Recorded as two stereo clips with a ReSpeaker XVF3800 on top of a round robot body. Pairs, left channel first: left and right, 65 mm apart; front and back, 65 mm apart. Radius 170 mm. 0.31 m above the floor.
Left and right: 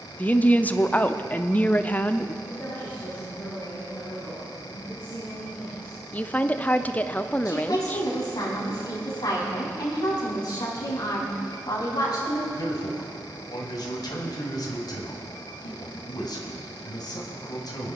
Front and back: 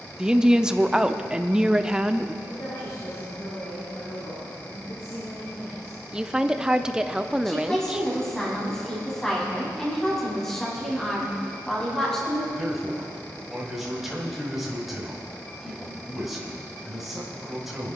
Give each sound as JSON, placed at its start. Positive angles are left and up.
{"t": 0.2, "sound": "a woman speaking", "azimuth_deg": 115, "distance_m": 0.9}
{"t": 2.5, "sound": "a woman speaking", "azimuth_deg": 35, "distance_m": 6.0}
{"t": 6.1, "sound": "a woman speaking", "azimuth_deg": 120, "distance_m": 0.9}
{"t": 7.5, "sound": "a woman speaking", "azimuth_deg": 85, "distance_m": 4.5}
{"t": 12.6, "sound": "a man speaking", "azimuth_deg": 95, "distance_m": 3.0}